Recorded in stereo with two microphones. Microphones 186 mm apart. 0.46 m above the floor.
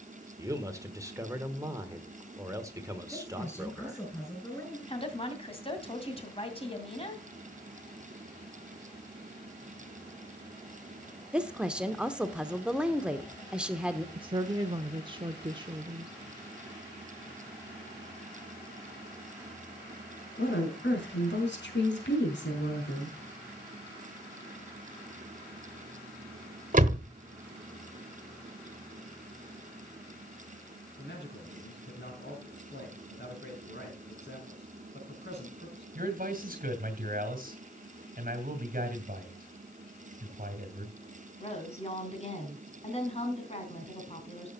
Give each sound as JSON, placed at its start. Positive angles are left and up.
{"t": 0.4, "sound": "a man speaking", "side_deg": -15, "distance_m": 1.5}
{"t": 3.1, "sound": "a woman speaking", "side_deg": 15, "distance_m": 5.5}
{"t": 4.9, "sound": "a woman speaking", "side_deg": 30, "distance_m": 2.5}
{"t": 11.3, "sound": "a woman speaking", "side_deg": -5, "distance_m": 1.0}
{"t": 14.2, "sound": "a woman speaking", "side_deg": -25, "distance_m": 0.8}
{"t": 20.4, "sound": "a woman speaking", "side_deg": 75, "distance_m": 4.0}
{"t": 26.7, "sound": "a door slam", "side_deg": -40, "distance_m": 1.2}
{"t": 31.0, "sound": "a man speaking", "side_deg": 70, "distance_m": 4.5}
{"t": 36.0, "sound": "a man speaking", "side_deg": -50, "distance_m": 2.5}
{"t": 41.4, "sound": "a woman speaking", "side_deg": 35, "distance_m": 3.5}